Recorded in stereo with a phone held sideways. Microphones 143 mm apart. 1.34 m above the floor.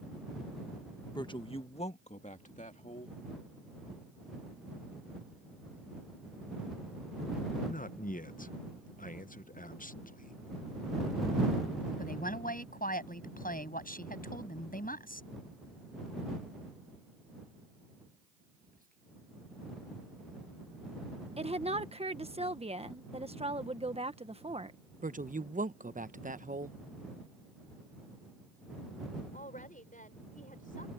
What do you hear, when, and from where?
1.1 s a woman speaking: 30° left (ahead or behind); by 3.2 s 65° left (ahead or behind)
7.7 s a man speaking: 75° left (ahead or behind)
12.0 s a woman speaking: 90° left
18.6 s whispering: 70° right (ahead or behind)
21.4 s a woman speaking: 45° right (ahead or behind)
25.0 s a woman speaking: 65° right (ahead or behind)
29.3 s a woman speaking: 70° left (ahead or behind)